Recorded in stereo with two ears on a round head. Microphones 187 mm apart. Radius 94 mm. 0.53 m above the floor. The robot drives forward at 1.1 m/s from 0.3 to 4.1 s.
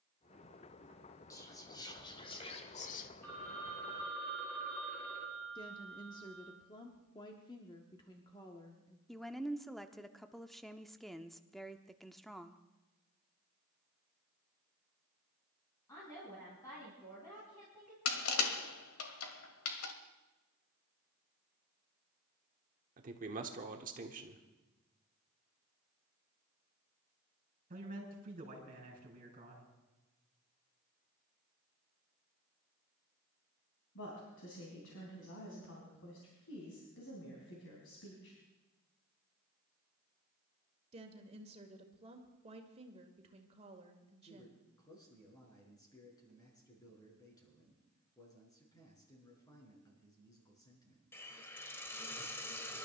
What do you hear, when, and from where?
1.3 s whispering: 15° left (ahead or behind), 3 m; by 3.1 s 45° left (ahead or behind), 1.2 m
3.2 s a phone ringing: 5° left (ahead or behind), 5.5 m
5.5 s a woman speaking: 20° left (ahead or behind), 1.2 m
9.1 s a woman speaking: centre (ahead or behind), 0.7 m
15.9 s a woman speaking: 15° left (ahead or behind), 4 m
18.1 s crushing: 75° left (ahead or behind), 1.6 m
23.0 s a man speaking: 40° right (ahead or behind), 1.3 m
27.7 s a man speaking: 40° right (ahead or behind), 5 m
34.0 s a woman speaking: 70° left (ahead or behind), 3 m
40.9 s a woman speaking: 30° right (ahead or behind), 1.9 m
44.2 s a man speaking: 20° left (ahead or behind), 5.5 m
51.1 s a hiss: 10° left (ahead or behind), 1.1 m